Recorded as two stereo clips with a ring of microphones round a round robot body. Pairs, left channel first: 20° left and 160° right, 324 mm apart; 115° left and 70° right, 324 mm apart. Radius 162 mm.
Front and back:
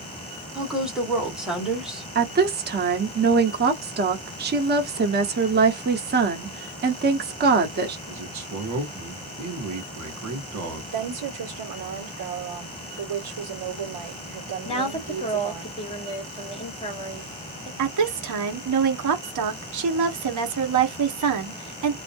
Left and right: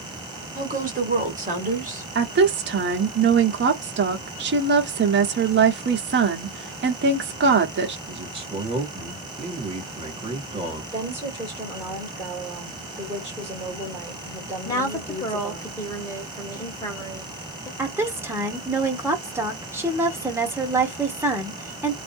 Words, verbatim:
How goes the world, Saunders? At this time, knowing Klopstock, she loves him as her lively son, and thanks God that... As it swung open, in leaped my great dog. Then Sir Tristram unarmed Galleron, the which was a noble knight, had done now that the girl could be removed from the infirmary. At this time, knowing Klopstock, she loves him as her lively son, and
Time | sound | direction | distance
0.6 | a woman speaking | 70° right | 1.3 m
2.1 | a woman speaking | 110° right | 0.9 m
8.1 | a man speaking | 135° right | 1.7 m
10.9 | a woman speaking | 160° right | 1.6 m
14.7 | a woman speaking | 55° left | 1.0 m
17.8 | a woman speaking | 150° right | 1.1 m